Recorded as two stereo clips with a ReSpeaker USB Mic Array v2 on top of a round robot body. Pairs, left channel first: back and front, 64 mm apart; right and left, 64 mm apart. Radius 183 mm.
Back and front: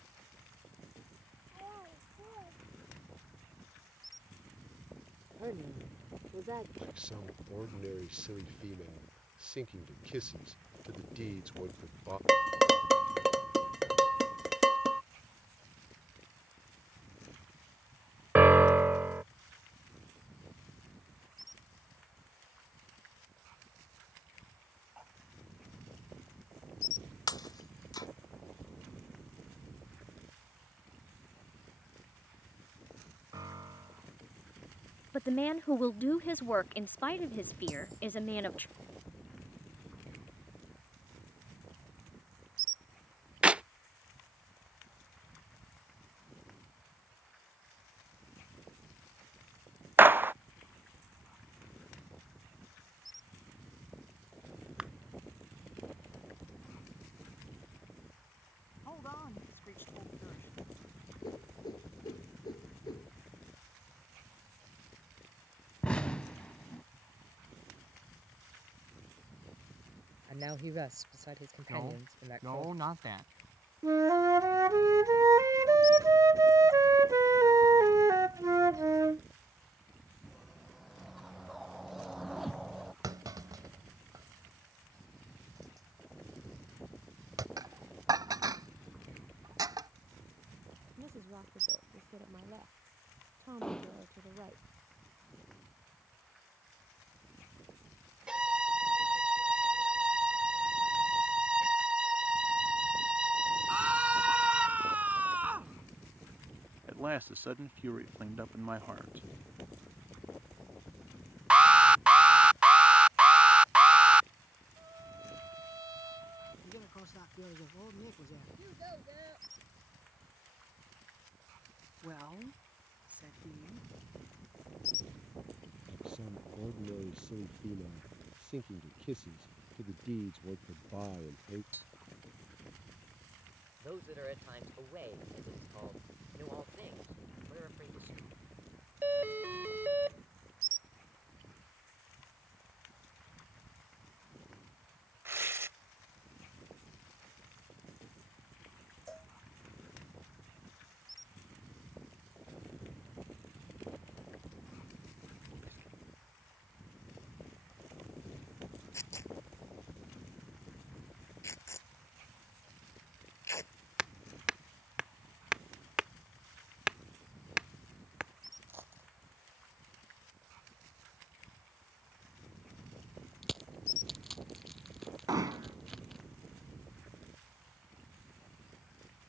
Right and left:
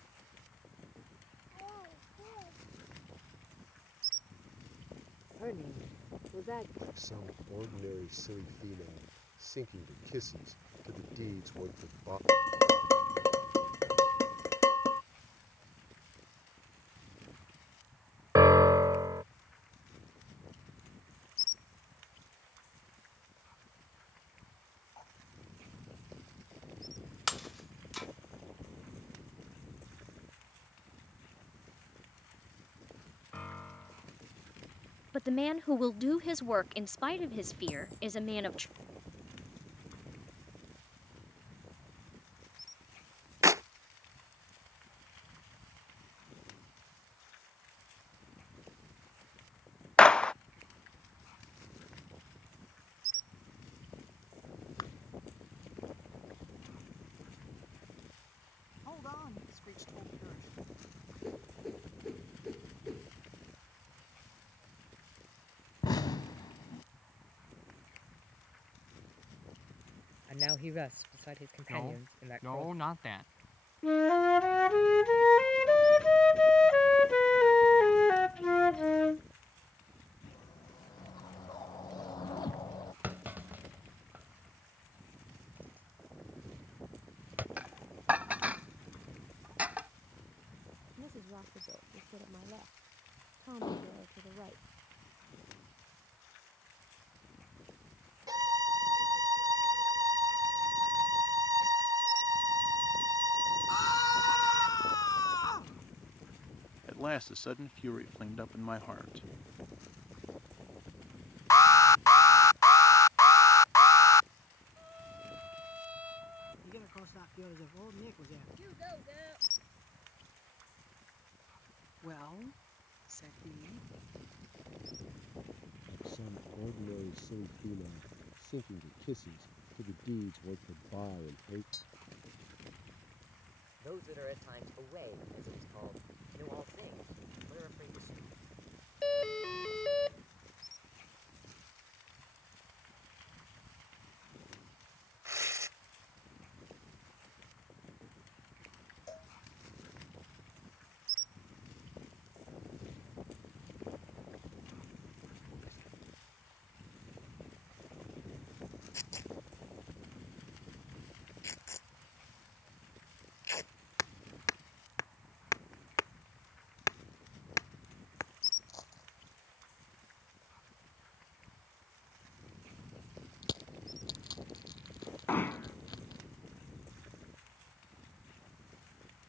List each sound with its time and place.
1.5 s a child speaking: 55° right; by 3.4 s 50° right
5.4 s a woman speaking: 20° right
6.8 s a man speaking: 70° left
12.3 s dishes clattering: 85° right
18.4 s a piano: 60° left
25.0 s cutlery clinking: 75° right
27.3 s breaking glass: straight behind
33.3 s a piano: 20° right
35.1 s a woman speaking: 170° right
37.7 s a dropped coin: 25° right
43.4 s a clap: 70° left
50.0 s a gunshot: 25° right
54.8 s a camera shutter: 80° right
58.9 s a woman speaking: 125° right
61.2 s a whoosh: straight behind
65.8 s an explosion: 105° right
70.3 s a man speaking: 25° left
71.7 s a man speaking: 5° left
73.8 s a flute: 15° right
80.2 s a whoosh: 85° right
83.0 s a clunk: 25° left
87.6 s dishes clattering: 20° left
91.0 s a woman speaking: 45° left
93.6 s hammering: 100° right
98.3 s a violin: 75° left
103.7 s a scream: 65° right
106.9 s a man speaking: 25° right
111.5 s an alarm: 70° right
114.8 s a trumpet: 20° left
116.7 s a man speaking: 145° right
118.6 s a child speaking: 20° left
122.0 s a woman speaking: 20° right
125.9 s a man speaking: 80° right
131.7 s tapping: 60° right
133.8 s a man speaking: 55° left
139.0 s a doorbell: 15° right
145.2 s tearing paper: 50° left
149.1 s a cowbell: 100° right
155.5 s whispering: 50° right
158.9 s tearing paper: 135° right
164.0 s hammering: 75° right
168.7 s a dropped coin: 55° right
173.4 s crushing: 95° right
175.3 s hammering: 30° right